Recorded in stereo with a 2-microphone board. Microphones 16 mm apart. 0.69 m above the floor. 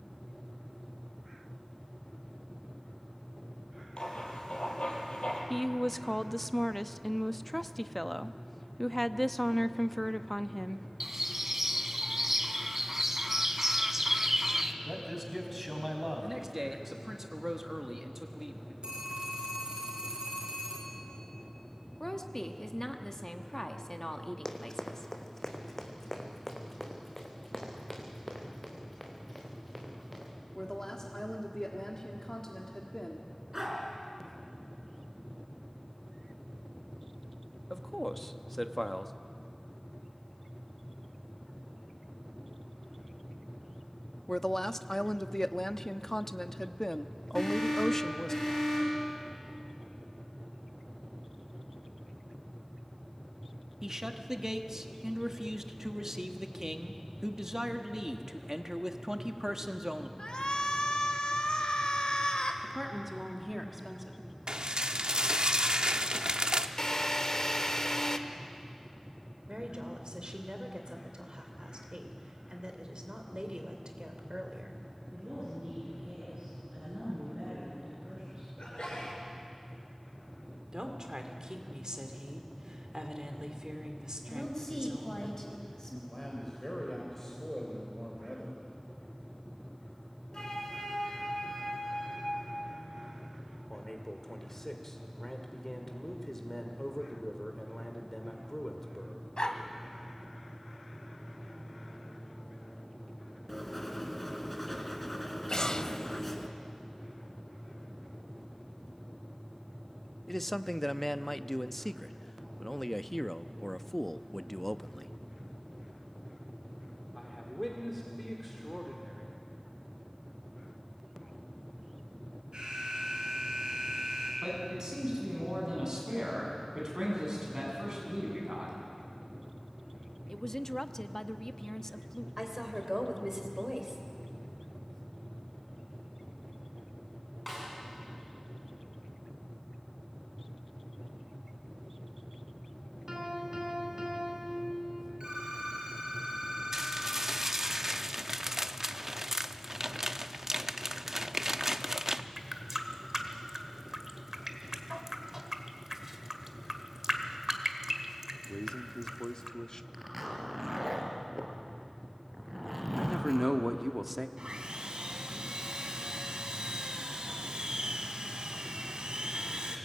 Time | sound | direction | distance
4.0 | writing | 80° left | 4.5 m
5.5 | a woman speaking | 10° left (ahead or behind) | 0.6 m
11.0 | a bird | 20° right (ahead or behind) | 1.1 m
14.8 | a man speaking | 10° right (ahead or behind) | 3.5 m
16.2 | a man speaking | 20° right (ahead or behind) | 1.2 m
18.8 | a phone ringing | 85° right | 5 m
22.0 | a woman speaking | 30° left (ahead or behind) | 1.0 m
24.4 | running footsteps | 35° left (ahead or behind) | 1.8 m
30.6 | a woman speaking | 35° left (ahead or behind) | 1.7 m
33.5 | a dog barking | 20° right (ahead or behind) | 4 m
37.7 | a man speaking | 10° left (ahead or behind) | 0.9 m
44.3 | a woman speaking | 30° left (ahead or behind) | 0.7 m
47.4 | an alarm | 25° left (ahead or behind) | 6.5 m
53.8 | a man speaking | 30° right (ahead or behind) | 1.1 m
60.2 | a shout | 75° left (ahead or behind) | 2.5 m
62.6 | a woman speaking | 10° right (ahead or behind) | 1.5 m
64.5 | dishes clattering | 70° right (ahead or behind) | 0.9 m
66.8 | a drill | 40° left (ahead or behind) | 1.1 m
69.5 | a woman speaking | 70° right (ahead or behind) | 3 m
75.1 | a woman speaking | 50° right (ahead or behind) | 8.5 m
78.6 | a sneeze | 80° left | 9 m
80.7 | a woman speaking | 50° right (ahead or behind) | 2.5 m
84.3 | a woman speaking | 35° left (ahead or behind) | 4.5 m
86.1 | a man speaking | 20° left (ahead or behind) | 3 m
90.3 | a flute | 40° left (ahead or behind) | 5 m
93.7 | a man speaking | 20° left (ahead or behind) | 1.8 m
99.4 | a dog barking | 70° left (ahead or behind) | 1.8 m
103.5 | writing | 5° left (ahead or behind) | 2 m
105.5 | an explosion | 45° left (ahead or behind) | 0.6 m
110.3 | a man speaking | 15° left (ahead or behind) | 0.5 m
117.2 | a man speaking | centre (ahead or behind) | 1.9 m
122.5 | an alarm | 70° right (ahead or behind) | 7.5 m
124.4 | a man speaking | 40° right (ahead or behind) | 7 m
130.3 | a woman speaking | 30° left (ahead or behind) | 0.8 m
132.4 | a woman speaking | 25° right (ahead or behind) | 3 m
137.5 | a snare drum | 5° left (ahead or behind) | 8 m
143.1 | a piano | 40° right (ahead or behind) | 5 m
145.2 | a phone ringing | 70° right (ahead or behind) | 7 m
146.7 | dishes clattering | 30° right (ahead or behind) | 0.7 m
152.4 | a running tap | 25° right (ahead or behind) | 1.5 m
158.5 | a man speaking | 45° left (ahead or behind) | 1.0 m
159.9 | a zipper | 10° right (ahead or behind) | 3 m
163.0 | a man speaking | 10° right (ahead or behind) | 1.0 m
164.4 | sawing | 80° right | 2 m